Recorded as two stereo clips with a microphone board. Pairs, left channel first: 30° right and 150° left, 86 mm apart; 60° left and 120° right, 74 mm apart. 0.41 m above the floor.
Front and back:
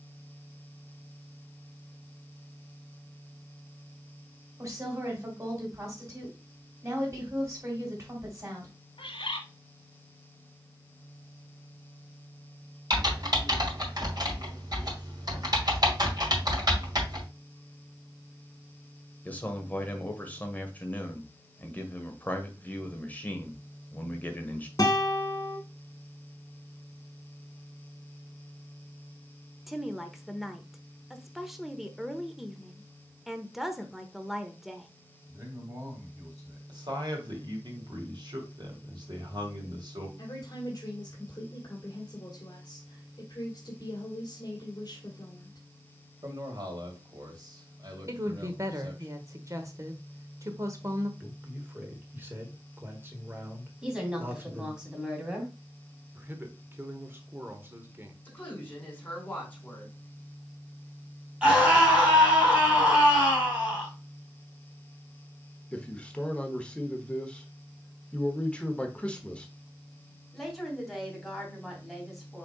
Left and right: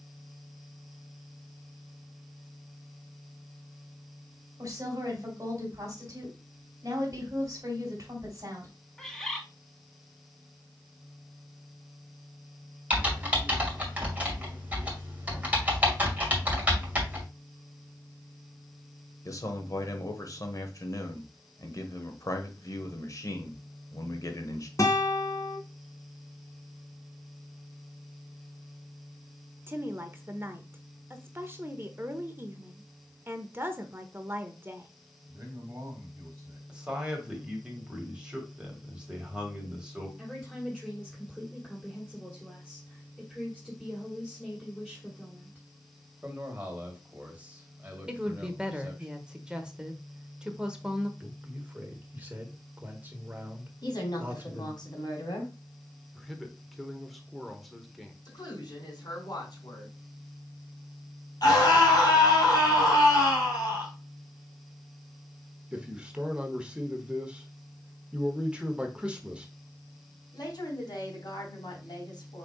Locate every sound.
4.6 s a woman speaking: 155° right, 2.5 m
9.0 s a bird: 20° right, 1.1 m
12.9 s typing on a keyboard: 175° left, 2 m
19.2 s a man speaking: 35° left, 1.2 m
24.8 s a guitar: 15° left, 1.1 m
29.7 s a woman speaking: 125° right, 0.8 m
35.3 s a man speaking: 165° right, 2.5 m
36.7 s a man speaking: 165° left, 2.5 m
40.2 s a woman speaking: 15° right, 1.9 m
46.2 s a man speaking: 175° left, 1.9 m
48.1 s a woman speaking: 170° left, 1.1 m
51.2 s a man speaking: 165° right, 1.3 m
53.8 s a woman speaking: 70° left, 2.5 m
56.1 s a man speaking: 150° left, 1.0 m
58.2 s a woman speaking: 40° left, 4 m
61.4 s a scream: 70° left, 3 m
65.7 s a man speaking: 75° right, 1.0 m
70.3 s a woman speaking: 55° left, 3 m